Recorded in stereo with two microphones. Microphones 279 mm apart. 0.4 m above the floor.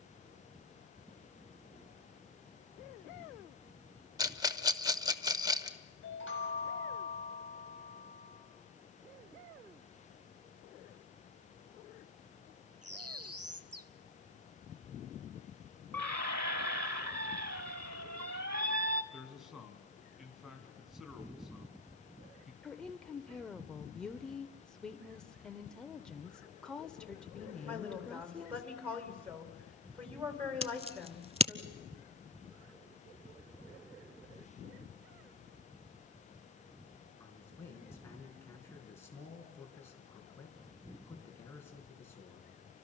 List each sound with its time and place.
4.2 s a rattle: 15° right (ahead or behind), 0.9 m
6.0 s a chime: 50° left (ahead or behind), 3.5 m
12.8 s a bird: 65° right (ahead or behind), 0.6 m
15.9 s a squeak: 85° right, 0.7 m
19.1 s a man speaking: centre (ahead or behind), 3 m
22.6 s a woman speaking: 5° left (ahead or behind), 1.0 m
27.6 s a woman speaking: 20° right (ahead or behind), 2.5 m
30.6 s scissors: 25° right (ahead or behind), 0.7 m
37.2 s a man speaking: 10° left (ahead or behind), 4.5 m